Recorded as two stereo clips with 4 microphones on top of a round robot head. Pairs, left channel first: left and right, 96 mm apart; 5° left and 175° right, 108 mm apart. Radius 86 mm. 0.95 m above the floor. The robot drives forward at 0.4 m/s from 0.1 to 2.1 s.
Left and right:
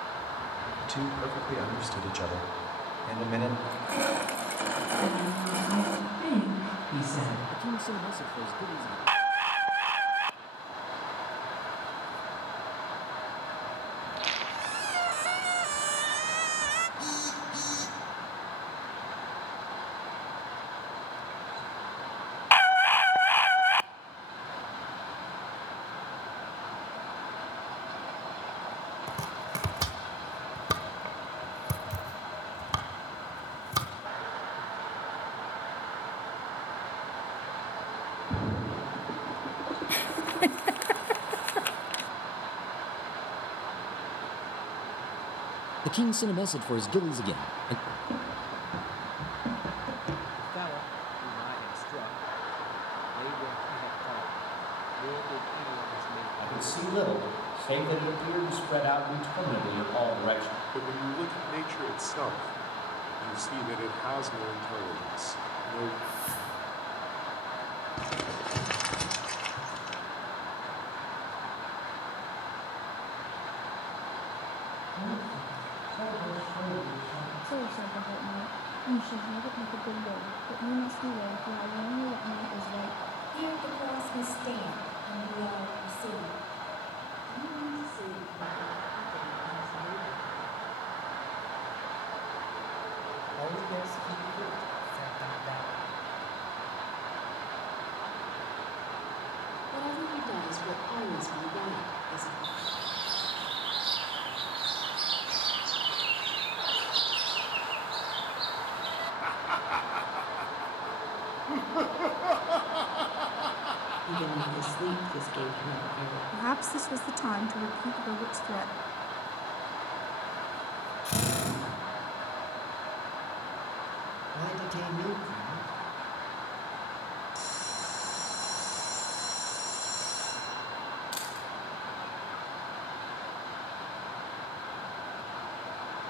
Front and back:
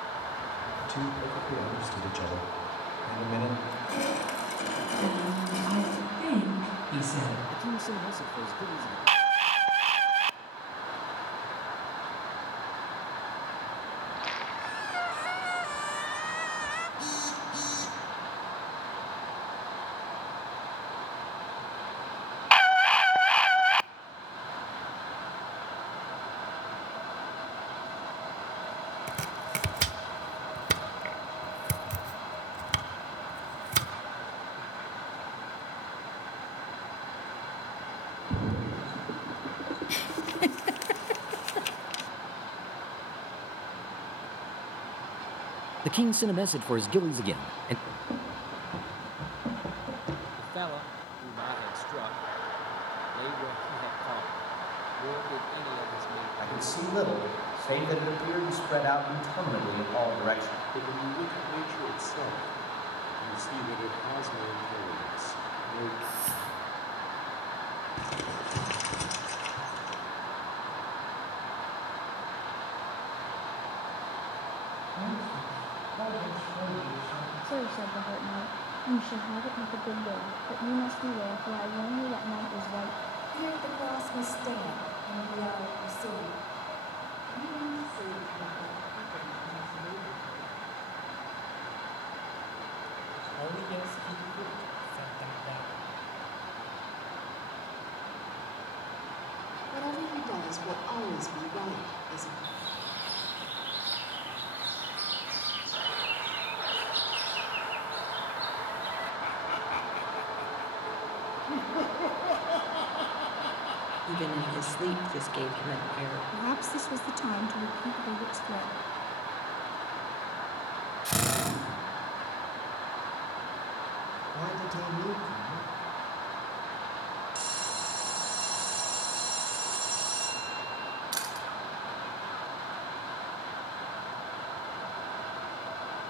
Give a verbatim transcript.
two perfectly understood each other. In a minute... Think, he said. The king so must for as good as he... The king sent a message for his gillies again, and the fellow whom I had struck made what he had called, nor did any of his men. I could see little, save that it appeared to spread out interminably in all directions. But when you look at nature itself, you see that it has no intelligence, no... Sorry, said the White Knight. You shall have it with a good will, but you must beware, for I warn you that night is right. Here the cross must stand, and we are received. You mean to say that nothing has made it? Oh, yes, he would, said that. Whatever he does will always be right, isn't it? Even in his sleep, this gave him an error. Perhaps this was the time to repeat Gilbert's threat. Why did he leave him?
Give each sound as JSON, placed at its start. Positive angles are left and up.
{"t": 0.8, "sound": "a man speaking", "azimuth_deg": -5, "distance_m": 7.0}
{"t": 3.6, "sound": "crushing", "azimuth_deg": -20, "distance_m": 3.0}
{"t": 5.0, "sound": "a woman speaking", "azimuth_deg": 155, "distance_m": 10.0}
{"t": 7.5, "sound": "a man speaking", "azimuth_deg": 60, "distance_m": 1.5}
{"t": 9.1, "sound": "a scream", "azimuth_deg": -155, "distance_m": 0.5}
{"t": 14.0, "sound": "a squeak", "azimuth_deg": -75, "distance_m": 0.6}
{"t": 17.0, "sound": "a phone buzzing", "azimuth_deg": 50, "distance_m": 5.0}
{"t": 22.5, "sound": "a scream", "azimuth_deg": 70, "distance_m": 0.5}
{"t": 29.1, "sound": "chopping", "azimuth_deg": -155, "distance_m": 0.9}
{"t": 38.3, "sound": "a splash", "azimuth_deg": 180, "distance_m": 0.6}
{"t": 39.9, "sound": "a giggle", "azimuth_deg": 20, "distance_m": 0.6}
{"t": 45.9, "sound": "a man speaking", "azimuth_deg": 110, "distance_m": 0.5}
{"t": 47.9, "sound": "running footsteps", "azimuth_deg": -115, "distance_m": 6.0}
{"t": 50.4, "sound": "a man speaking", "azimuth_deg": 140, "distance_m": 1.3}
{"t": 56.4, "sound": "a man speaking", "azimuth_deg": 65, "distance_m": 6.5}
{"t": 60.7, "sound": "a man speaking", "azimuth_deg": 0, "distance_m": 3.0}
{"t": 66.0, "sound": "a whoosh", "azimuth_deg": 170, "distance_m": 7.0}
{"t": 68.0, "sound": "crumpling", "azimuth_deg": 10, "distance_m": 2.5}
{"t": 75.0, "sound": "a man speaking", "azimuth_deg": 130, "distance_m": 5.5}
{"t": 77.4, "sound": "a woman speaking", "azimuth_deg": 85, "distance_m": 1.6}
{"t": 83.3, "sound": "a woman speaking", "azimuth_deg": 65, "distance_m": 5.5}
{"t": 87.3, "sound": "a woman speaking", "azimuth_deg": -120, "distance_m": 3.0}
{"t": 93.4, "sound": "a man speaking", "azimuth_deg": 40, "distance_m": 4.0}
{"t": 99.7, "sound": "a woman speaking", "azimuth_deg": 65, "distance_m": 4.0}
{"t": 102.4, "sound": "a bird", "azimuth_deg": -100, "distance_m": 1.5}
{"t": 109.2, "sound": "laughter", "azimuth_deg": 5, "distance_m": 3.0}
{"t": 114.1, "sound": "a woman speaking", "azimuth_deg": 95, "distance_m": 2.5}
{"t": 116.3, "sound": "a woman speaking", "azimuth_deg": 25, "distance_m": 1.7}
{"t": 121.0, "sound": "a drill", "azimuth_deg": 95, "distance_m": 5.0}
{"t": 124.3, "sound": "a man speaking", "azimuth_deg": -105, "distance_m": 4.5}
{"t": 127.3, "sound": "a bell", "azimuth_deg": 150, "distance_m": 5.0}
{"t": 131.1, "sound": "chewing", "azimuth_deg": 135, "distance_m": 3.5}